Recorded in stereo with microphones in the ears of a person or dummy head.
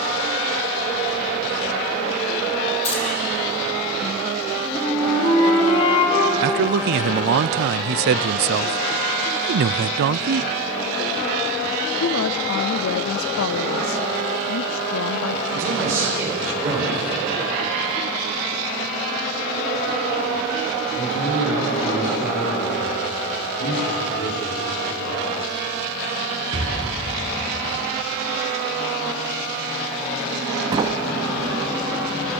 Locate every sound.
2.8 s keys jangling: 35° left (ahead or behind), 5 m
4.5 s a flute: 30° left (ahead or behind), 6 m
6.4 s a man speaking: 50° right (ahead or behind), 0.5 m
12.0 s a woman speaking: 85° left, 0.6 m
15.5 s a man speaking: 15° right (ahead or behind), 6.5 m
20.9 s a man speaking: 75° left (ahead or behind), 6 m
26.5 s an explosion: 20° right (ahead or behind), 2.5 m
30.7 s a sliding door: 20° right (ahead or behind), 1.4 m